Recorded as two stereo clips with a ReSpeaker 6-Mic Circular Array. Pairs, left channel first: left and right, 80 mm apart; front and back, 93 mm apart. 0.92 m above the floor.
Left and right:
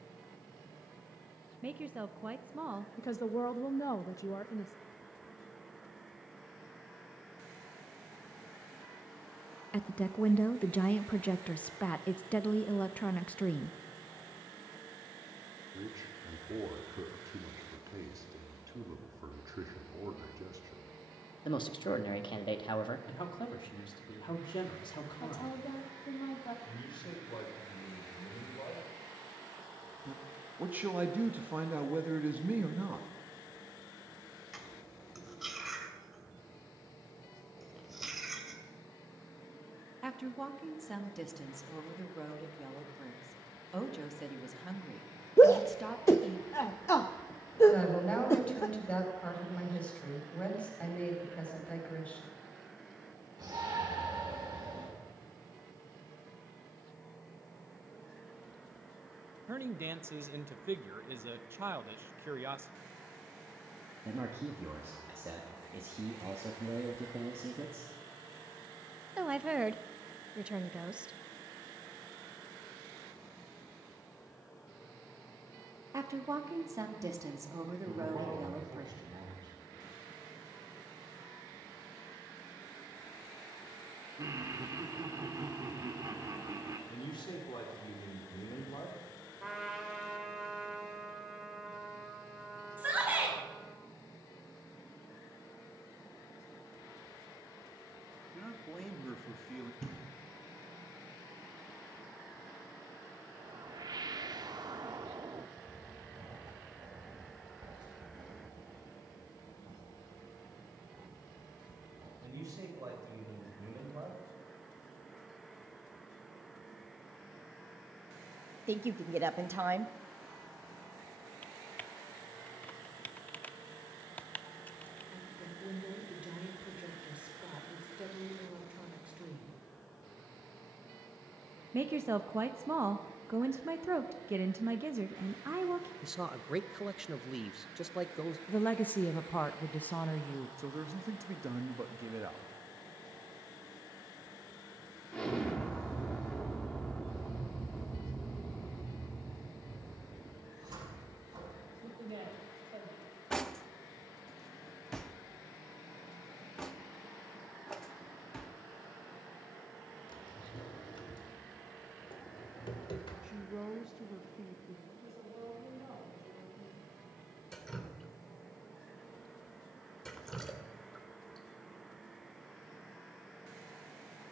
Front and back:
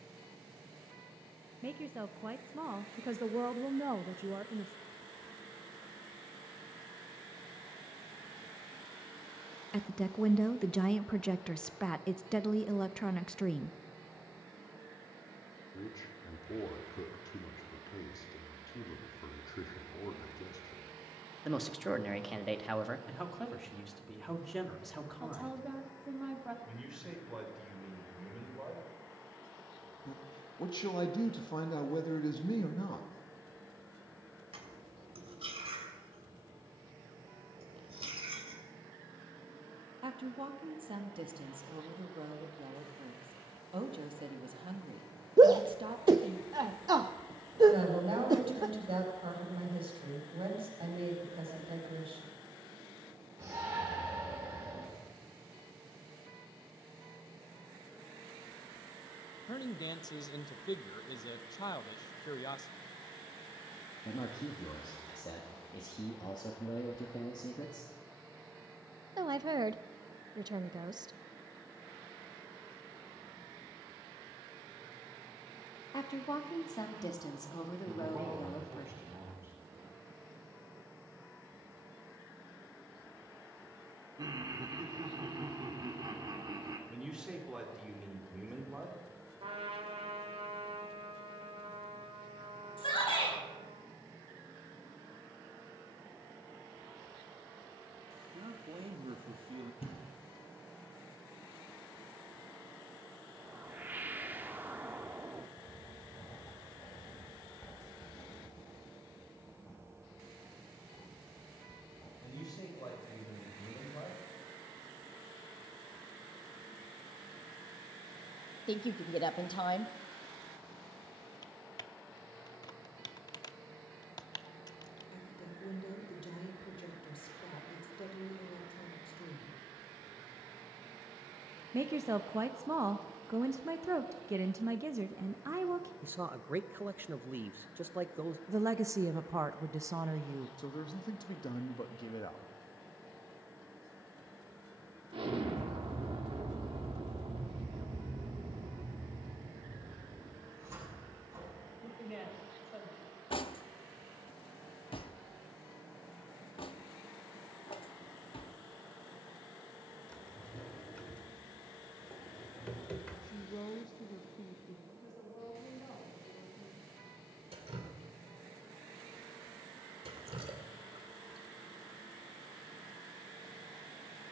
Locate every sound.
1.6 s a woman speaking: 135° right, 0.6 m
3.0 s a woman speaking: 125° left, 0.5 m
9.7 s a woman speaking: 60° left, 0.5 m
15.7 s a man speaking: 45° right, 1.7 m
21.4 s a man speaking: 90° left, 1.3 m
23.1 s a man speaking: 90° left, 1.9 m
25.2 s a woman speaking: 105° left, 2.5 m
26.6 s a man speaking: 100° left, 4.5 m
30.1 s a man speaking: 25° right, 1.3 m
34.5 s cutlery clinking: straight behind, 2.5 m
40.0 s a woman speaking: 175° left, 1.7 m
45.4 s a shout: 140° left, 0.6 m
47.7 s a woman speaking: 165° left, 5 m
53.4 s a shout: 125° right, 4 m
59.5 s a man speaking: 35° right, 0.6 m
64.0 s a man speaking: 35° right, 1.6 m
69.2 s a woman speaking: 165° right, 0.5 m
75.9 s a woman speaking: 45° right, 1.8 m
77.8 s a man speaking: 115° right, 6.5 m
84.2 s laughter: 135° right, 2.5 m
86.9 s a man speaking: 100° left, 2.5 m
89.4 s a trumpet: 175° right, 2 m
92.8 s a shout: 20° right, 8.5 m
98.3 s a man speaking: 175° left, 1.6 m
99.8 s a thud: 5° left, 5 m
103.3 s a whoosh: 115° right, 0.7 m
105.6 s writing: 60° right, 4.5 m
112.2 s a man speaking: 45° right, 3 m
118.7 s a woman speaking: 30° right, 0.7 m
121.4 s typing on a keyboard: 25° left, 0.5 m
125.1 s a woman speaking: 15° right, 3 m
131.7 s a woman speaking: 135° right, 0.7 m
136.0 s a man speaking: 165° right, 0.5 m
138.5 s a woman speaking: 145° left, 0.7 m
140.6 s a man speaking: 35° right, 0.9 m
145.1 s an explosion: 170° left, 2 m
150.4 s a cupboard door: 120° right, 6.5 m
151.8 s a woman speaking: 95° right, 4 m
153.3 s cutlery clinking: 5° left, 0.6 m
160.1 s a drawer: 80° left, 1.8 m
163.2 s a woman speaking: 10° right, 0.9 m
164.9 s a woman speaking: 45° right, 8 m
167.5 s dripping: 175° left, 2 m